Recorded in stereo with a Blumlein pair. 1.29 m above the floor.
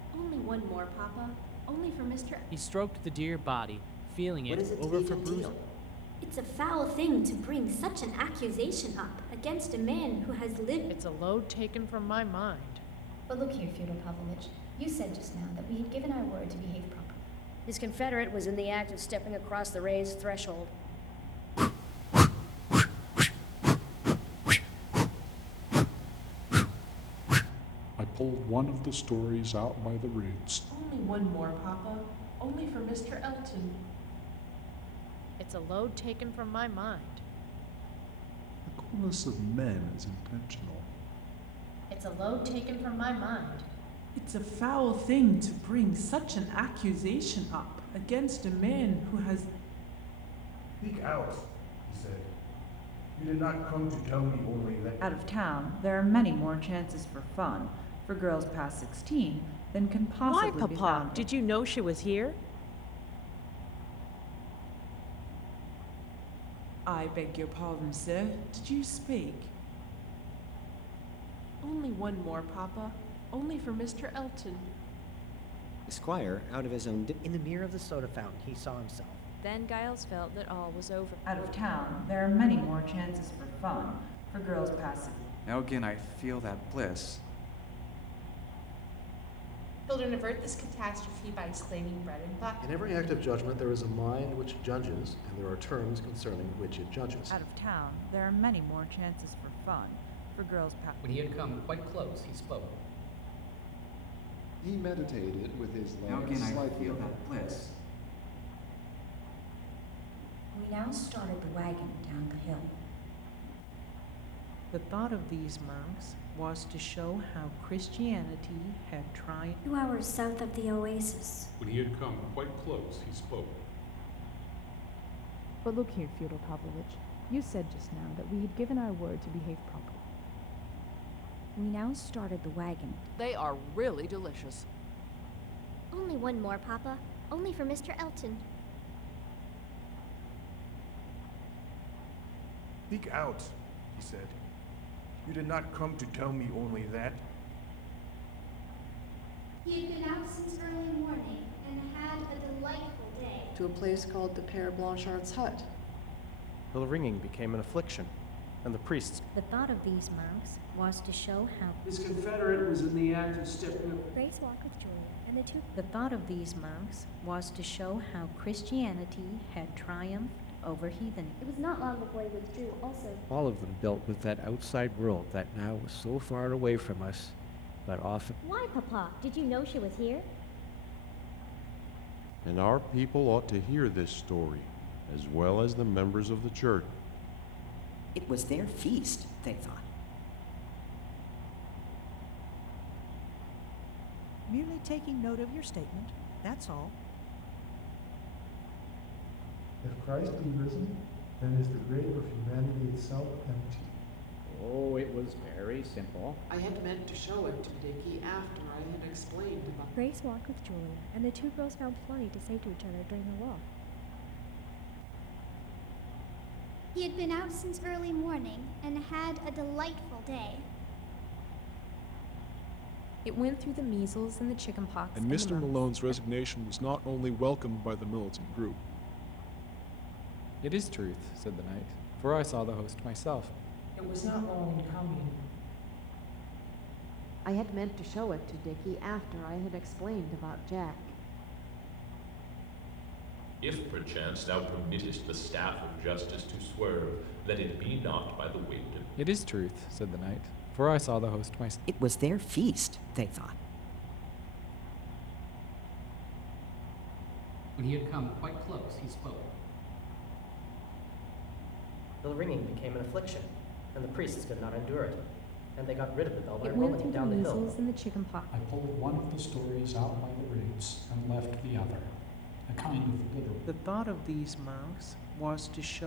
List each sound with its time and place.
0.1 s a woman speaking: 50° right, 3.5 m
2.5 s a man speaking: 10° right, 0.6 m
4.5 s a man speaking: 45° left, 4 m
6.2 s a woman speaking: 30° right, 4.5 m
10.9 s a woman speaking: 50° left, 1.1 m
13.3 s a woman speaking: 20° right, 8 m
17.7 s a woman speaking: 15° left, 2.0 m
21.6 s a whoosh: 5° left, 0.7 m
28.0 s a man speaking: 15° left, 2 m
30.7 s a woman speaking: 40° right, 8 m
35.4 s a woman speaking: 50° right, 0.7 m
38.7 s a man speaking: 35° right, 2.5 m
41.9 s a woman speaking: 35° right, 10 m
44.2 s a woman speaking: 40° right, 3 m
50.8 s a man speaking: 40° left, 6.5 m
55.0 s a woman speaking: 10° right, 3 m
60.2 s a woman speaking: 15° left, 1.0 m
66.9 s a woman speaking: 40° right, 2 m
71.6 s a woman speaking: 10° right, 3 m
75.9 s a man speaking: 15° left, 1.5 m
77.2 s a man speaking: 35° right, 1.3 m
79.4 s a woman speaking: 50° left, 0.9 m
81.3 s a woman speaking: 20° left, 9.5 m
85.5 s a man speaking: 20° left, 2.5 m
89.9 s a woman speaking: 5° right, 7.5 m
92.6 s a man speaking: 30° left, 3.5 m
97.3 s a woman speaking: 65° right, 0.5 m
101.0 s a man speaking: 40° right, 5 m
104.6 s a man speaking: 40° left, 3 m
106.1 s a man speaking: 30° left, 9.5 m
110.5 s a woman speaking: 45° right, 8.5 m
114.7 s a woman speaking: 35° right, 2 m
119.7 s a woman speaking: 25° left, 4.5 m
121.6 s a man speaking: 40° left, 4 m
125.7 s a woman speaking: 15° left, 0.6 m
131.6 s a woman speaking: straight ahead, 0.6 m
133.2 s a woman speaking: 5° left, 0.7 m
135.9 s a woman speaking: 40° right, 0.9 m
142.9 s a man speaking: 40° right, 2 m
149.7 s a woman speaking: 60° right, 6 m
153.6 s a woman speaking: 40° left, 3 m
156.7 s a man speaking: 30° left, 1.1 m
159.3 s a woman speaking: 65° right, 1.4 m
161.8 s a woman speaking: 35° left, 10 m
164.2 s a woman speaking: 70° right, 0.9 m
165.8 s a woman speaking: 10° left, 2 m
171.4 s a woman speaking: 15° left, 3 m
173.3 s a man speaking: 15° left, 0.9 m
178.4 s a woman speaking: 45° left, 1.3 m
182.4 s a man speaking: 50° left, 0.6 m
188.2 s a woman speaking: 50° left, 2.5 m
194.5 s a man speaking: 50° left, 0.5 m
199.8 s a man speaking: 25° left, 7.5 m
204.5 s a man speaking: 30° left, 1.9 m
206.5 s a woman speaking: 60° right, 5 m
210.0 s a woman speaking: 50° right, 0.5 m
216.9 s a woman speaking: 30° right, 3 m
223.2 s a woman speaking: 30° left, 1.3 m
225.2 s a man speaking: 5° right, 0.6 m
230.6 s a man speaking: 25° left, 1.5 m
234.0 s a woman speaking: 50° left, 8.5 m
237.4 s a woman speaking: 25° right, 1.4 m
243.6 s a man speaking: 55° right, 6 m
249.2 s a man speaking: 25° left, 0.8 m
251.9 s a woman speaking: 20° right, 0.6 m
257.8 s a man speaking: 30° right, 9.5 m
262.2 s a man speaking: 35° left, 6 m
266.6 s a woman speaking: 25° right, 1.4 m
268.5 s a man speaking: 40° left, 8.5 m
273.7 s a woman speaking: 5° right, 2.0 m